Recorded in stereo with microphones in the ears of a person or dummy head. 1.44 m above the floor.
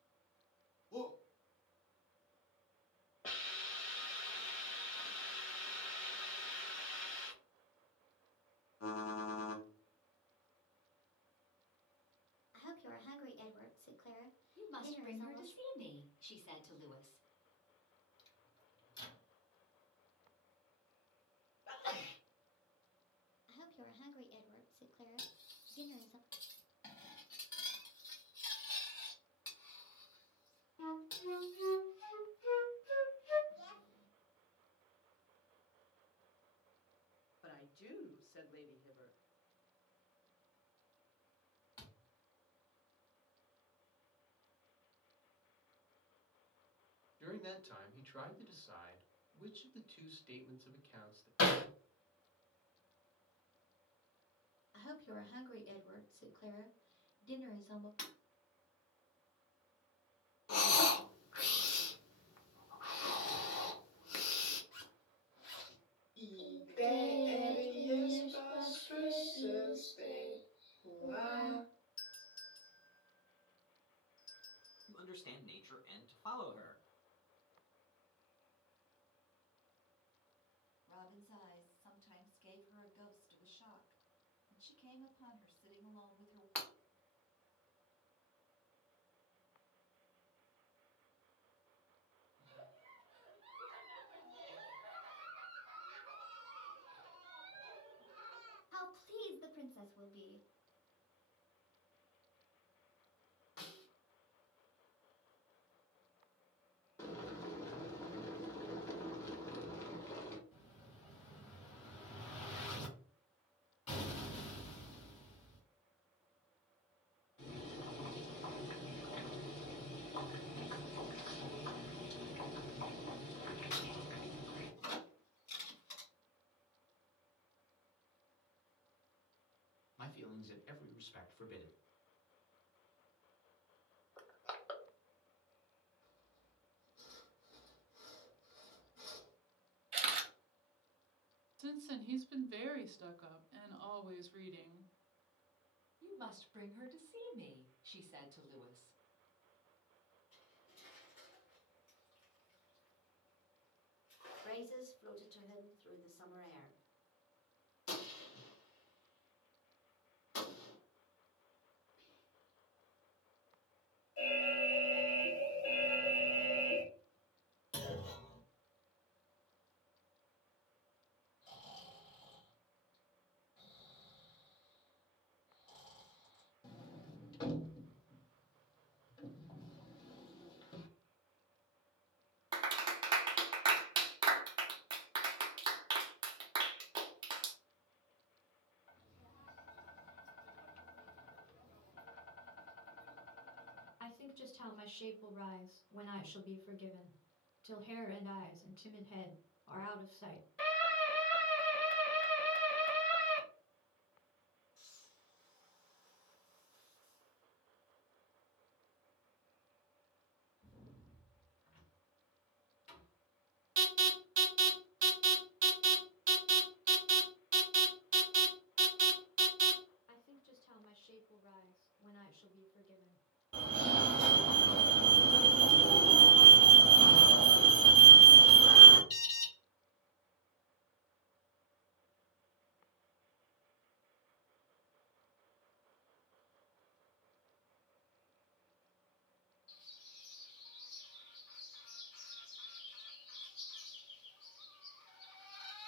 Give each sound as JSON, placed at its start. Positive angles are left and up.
{"t": 0.9, "sound": "a shout", "side_deg": 25, "distance_m": 0.6}
{"t": 3.2, "sound": "a hiss", "side_deg": 40, "distance_m": 0.9}
{"t": 8.8, "sound": "typing on a keyboard", "side_deg": 80, "distance_m": 0.7}
{"t": 12.5, "sound": "a woman speaking", "side_deg": 55, "distance_m": 1.0}
{"t": 14.6, "sound": "a woman speaking", "side_deg": 85, "distance_m": 1.5}
{"t": 18.2, "sound": "a microwave", "side_deg": 30, "distance_m": 1.2}
{"t": 21.7, "sound": "a sneeze", "side_deg": 75, "distance_m": 0.8}
{"t": 23.5, "sound": "a woman speaking", "side_deg": 35, "distance_m": 0.5}
{"t": 25.2, "sound": "cutlery clinking", "side_deg": 25, "distance_m": 1.0}
{"t": 30.8, "sound": "a flute", "side_deg": 70, "distance_m": 1.0}
{"t": 33.5, "sound": "a child speaking", "side_deg": 60, "distance_m": 1.0}
{"t": 37.4, "sound": "a woman speaking", "side_deg": 55, "distance_m": 0.7}
{"t": 41.8, "sound": "a thud", "side_deg": 20, "distance_m": 1.2}
{"t": 47.2, "sound": "a man speaking", "side_deg": 10, "distance_m": 1.0}
{"t": 51.4, "sound": "hammering", "side_deg": 80, "distance_m": 0.9}
{"t": 54.7, "sound": "a woman speaking", "side_deg": 75, "distance_m": 1.4}
{"t": 58.0, "sound": "breaking glass", "side_deg": 50, "distance_m": 1.6}
{"t": 60.5, "sound": "breathing", "side_deg": 85, "distance_m": 0.6}
{"t": 64.7, "sound": "a zipper", "side_deg": 50, "distance_m": 0.6}
{"t": 66.2, "sound": "singing", "side_deg": 60, "distance_m": 1.1}
{"t": 72.0, "sound": "a doorbell", "side_deg": 55, "distance_m": 1.8}
{"t": 74.9, "sound": "a man speaking", "side_deg": 20, "distance_m": 0.8}
{"t": 80.9, "sound": "a woman speaking", "side_deg": 35, "distance_m": 1.1}
{"t": 86.5, "sound": "breaking glass", "side_deg": 10, "distance_m": 1.0}
{"t": 92.4, "sound": "a giggle", "side_deg": -35, "distance_m": 0.5}
{"t": 98.7, "sound": "a woman speaking", "side_deg": 65, "distance_m": 1.3}
{"t": 103.6, "sound": "a snare drum", "side_deg": 65, "distance_m": 1.7}
{"t": 107.0, "sound": "boiling", "side_deg": 20, "distance_m": 0.8}
{"t": 110.5, "sound": "an explosion", "side_deg": 45, "distance_m": 2.0}
{"t": 117.4, "sound": "boiling", "side_deg": 50, "distance_m": 1.9}
{"t": 123.7, "sound": "a crack", "side_deg": 35, "distance_m": 1.5}
{"t": 130.0, "sound": "a man speaking", "side_deg": 65, "distance_m": 1.5}
{"t": 134.2, "sound": "crushing", "side_deg": 15, "distance_m": 0.7}
{"t": 136.0, "sound": "sawing", "side_deg": 50, "distance_m": 1.0}
{"t": 139.9, "sound": "a camera shutter", "side_deg": -30, "distance_m": 0.7}
{"t": 141.6, "sound": "a woman speaking", "side_deg": -60, "distance_m": 0.6}
{"t": 146.0, "sound": "a woman speaking", "side_deg": -15, "distance_m": 0.9}
{"t": 150.3, "sound": "cutlery clinking", "side_deg": 40, "distance_m": 0.7}
{"t": 154.4, "sound": "a woman speaking", "side_deg": 80, "distance_m": 1.4}
{"t": 157.9, "sound": "a gunshot", "side_deg": 75, "distance_m": 1.0}
{"t": 162.0, "sound": "whispering", "side_deg": 75, "distance_m": 1.3}
{"t": 164.2, "sound": "an alarm", "side_deg": 75, "distance_m": 0.9}
{"t": 167.7, "sound": "a clunk", "side_deg": 40, "distance_m": 1.5}
{"t": 171.4, "sound": "snoring", "side_deg": 50, "distance_m": 1.1}
{"t": 176.6, "sound": "a sliding door", "side_deg": 30, "distance_m": 0.6}
{"t": 182.5, "sound": "a clap", "side_deg": -25, "distance_m": 0.5}
{"t": 188.9, "sound": "tapping", "side_deg": 45, "distance_m": 0.7}
{"t": 194.0, "sound": "a woman speaking", "side_deg": 40, "distance_m": 1.3}
{"t": 200.6, "sound": "a scream", "side_deg": 10, "distance_m": 1.4}
{"t": 204.8, "sound": "breathing", "side_deg": 50, "distance_m": 1.5}
{"t": 211.6, "sound": "a cupboard door", "side_deg": 45, "distance_m": 1.1}
{"t": 213.8, "sound": "an alarm", "side_deg": -40, "distance_m": 0.9}
{"t": 220.1, "sound": "a woman speaking", "side_deg": 45, "distance_m": 0.6}
{"t": 223.5, "sound": "a fire alarm", "side_deg": -35, "distance_m": 0.8}
{"t": 229.1, "sound": "an alarm", "side_deg": 60, "distance_m": 2.0}
{"t": 239.7, "sound": "a bird", "side_deg": 50, "distance_m": 0.9}